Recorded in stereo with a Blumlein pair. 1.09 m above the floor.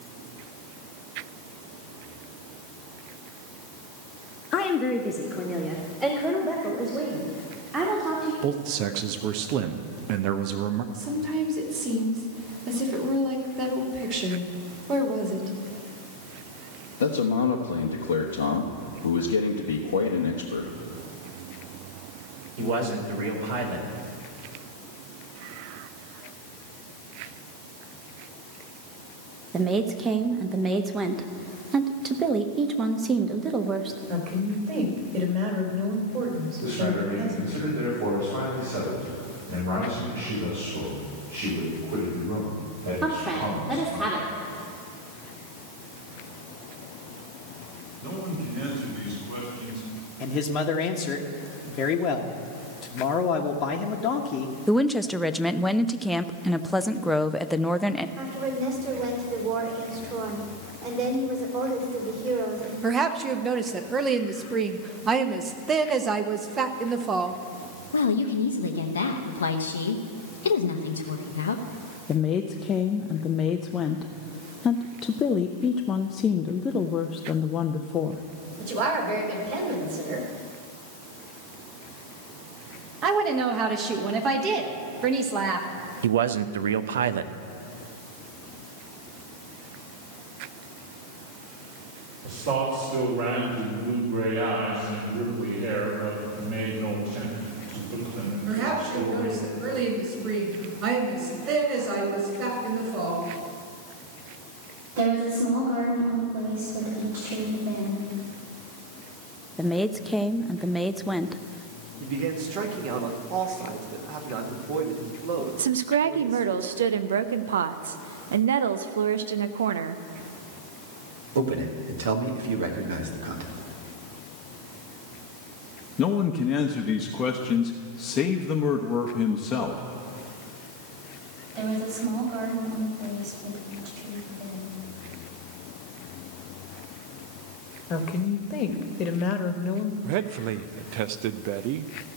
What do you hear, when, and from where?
4.5 s a woman speaking: 30° left, 1.1 m; by 8.3 s 25° right, 3.5 m
8.4 s a man speaking: 45° right, 0.9 m
10.9 s a woman speaking: 40° right, 3 m
17.0 s a man speaking: 65° left, 1.0 m
22.6 s a man speaking: 55° right, 3.5 m
29.5 s a woman speaking: 20° right, 1.2 m
34.1 s a woman speaking: 40° right, 4.5 m
36.6 s a man speaking: 65° right, 5 m
43.0 s a woman speaking: 15° right, 2.0 m
48.0 s a man speaking: 60° right, 3.5 m
50.2 s a man speaking: 35° left, 1.2 m
54.7 s a woman speaking: straight ahead, 0.6 m
58.2 s a woman speaking: 40° right, 4 m
62.8 s a woman speaking: 20° right, 1.1 m
67.9 s a woman speaking: 70° left, 0.9 m
72.1 s a woman speaking: 25° left, 0.7 m
78.6 s a woman speaking: 55° right, 4 m
83.0 s a woman speaking: 35° right, 1.8 m
86.0 s a man speaking: 65° right, 0.6 m
92.2 s a man speaking: 50° right, 3.5 m
98.5 s a woman speaking: 35° right, 6 m
105.0 s a woman speaking: 60° right, 3 m
109.6 s a woman speaking: straight ahead, 0.6 m
112.0 s a man speaking: 45° right, 1.9 m
115.6 s a woman speaking: 65° right, 0.6 m
121.3 s a man speaking: 65° right, 1.8 m
126.0 s a man speaking: 25° left, 1.0 m
131.6 s a woman speaking: 40° right, 5.5 m
137.9 s a woman speaking: 35° left, 1.4 m
140.0 s a man speaking: 45° right, 0.6 m